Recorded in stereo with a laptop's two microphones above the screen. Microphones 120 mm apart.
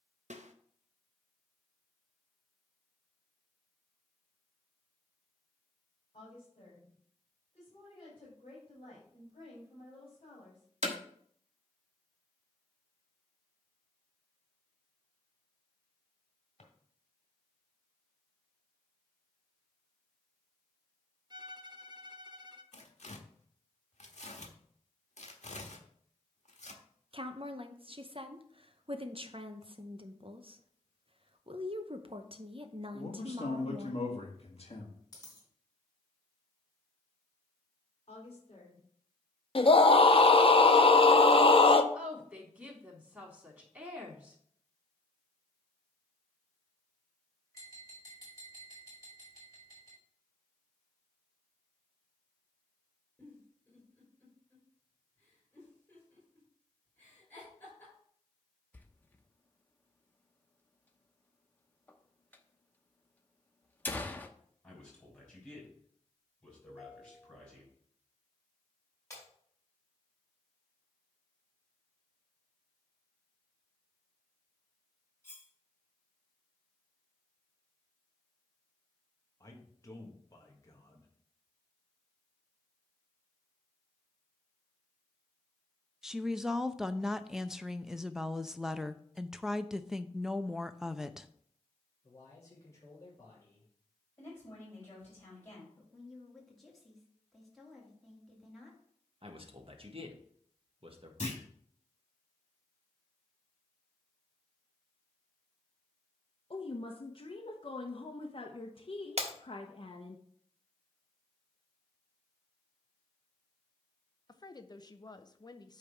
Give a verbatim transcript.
August third. This morning I took great delight in praying for my little scholars. Count more lengths, she said, with entrancing dimples. Will you report to me at nine Wolverstone tomorrow morning? Looked him over in contempt. August third. Oh, they give themselves such airs. I was told that you did. Was the rather surprising. I don't, by God. She resolved on not answering Isabella's letter and tried to think no more of it. The wise who control their body. The next morning they drove to town again. But when you were with the gypsies, they stole everything, did they not? I was told that you did. Was there... Oh, you mustn't dream of going home without your tea, cried Anne. Affrighted though she was, Wendy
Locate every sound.
0.3 s a snare drum: 75° right (ahead or behind), 0.7 m
6.1 s a woman speaking: 50° left (ahead or behind), 4 m
10.8 s hammering: 65° right (ahead or behind), 1.2 m
16.6 s a drawer: 70° left (ahead or behind), 1.9 m
21.3 s a violin: 35° right (ahead or behind), 0.7 m
22.7 s tearing paper: 70° left (ahead or behind), 1.2 m
27.1 s a woman speaking: 50° right (ahead or behind), 0.8 m
32.9 s a man speaking: 55° left (ahead or behind), 1.6 m
35.1 s a dropped coin: 35° left (ahead or behind), 2 m
38.1 s a woman speaking: 55° left (ahead or behind), 2.5 m
39.5 s a scream: 50° left (ahead or behind), 1.0 m
41.9 s a woman speaking: 15° right (ahead or behind), 3 m
47.5 s tapping: 30° left (ahead or behind), 5 m
53.2 s a giggle: 15° left (ahead or behind), 5 m
58.7 s a door slam: 15° left (ahead or behind), 0.9 m
64.6 s a man speaking: 10° left (ahead or behind), 3.5 m
66.6 s a ringtone: 60° left (ahead or behind), 3.5 m
69.1 s breaking glass: 25° left (ahead or behind), 4.5 m
75.2 s cutlery clinking: 20° left (ahead or behind), 5 m
79.4 s a man speaking: 25° left (ahead or behind), 1.2 m
86.0 s a woman speaking: 5° right (ahead or behind), 0.5 m
92.0 s a man speaking: 25° left (ahead or behind), 2.5 m
94.2 s a woman speaking: 20° left (ahead or behind), 4.5 m
95.8 s a woman speaking: centre (ahead or behind), 2.0 m
99.2 s a man speaking: 50° right (ahead or behind), 1.4 m
101.2 s a clunk: 70° left (ahead or behind), 2 m
106.5 s a woman speaking: 45° left (ahead or behind), 0.9 m
109.2 s breaking glass: 60° right (ahead or behind), 1.0 m
114.3 s a woman speaking: 35° left (ahead or behind), 0.6 m